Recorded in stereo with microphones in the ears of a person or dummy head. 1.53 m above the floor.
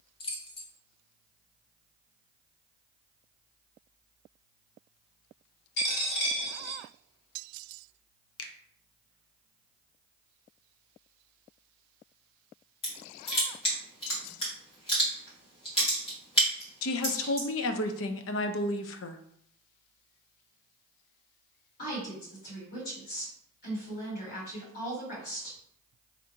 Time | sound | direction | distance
0.2 | keys jangling | 30° left (ahead or behind) | 0.7 m
5.8 | a dropped coin | 60° left (ahead or behind) | 1.8 m
8.4 | a finger snap | 75° left (ahead or behind) | 0.6 m
12.8 | crushing | 35° left (ahead or behind) | 1.9 m
16.8 | a woman speaking | 70° left (ahead or behind) | 0.5 m
21.8 | a woman speaking | 60° left (ahead or behind) | 2.5 m